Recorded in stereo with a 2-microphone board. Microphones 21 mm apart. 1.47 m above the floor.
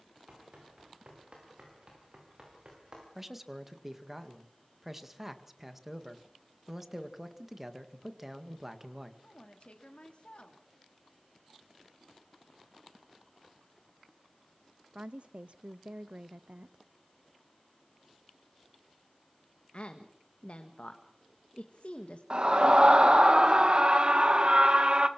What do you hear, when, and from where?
0.3 s running footsteps: 55° right (ahead or behind), 7.5 m; by 3.0 s 35° right (ahead or behind), 7.5 m
3.1 s a man speaking: 15° right (ahead or behind), 1.7 m
9.2 s a woman speaking: 60° left (ahead or behind), 2.5 m
14.9 s a woman speaking: 70° right (ahead or behind), 0.5 m
19.7 s a woman speaking: 75° left (ahead or behind), 1.5 m
22.3 s a scream: 40° right (ahead or behind), 1.4 m